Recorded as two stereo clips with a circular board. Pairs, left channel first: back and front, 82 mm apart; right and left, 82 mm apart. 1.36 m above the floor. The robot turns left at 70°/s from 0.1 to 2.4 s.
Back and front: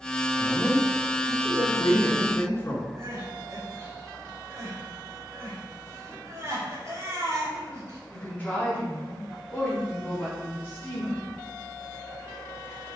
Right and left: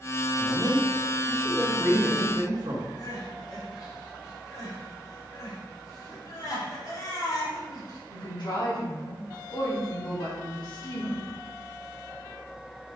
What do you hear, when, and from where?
0.4 s a man speaking: 95° right, 1.7 m; by 2.9 s 125° left, 1.7 m
3.0 s crying: 55° right, 2.5 m
8.1 s a woman speaking: 110° right, 3.5 m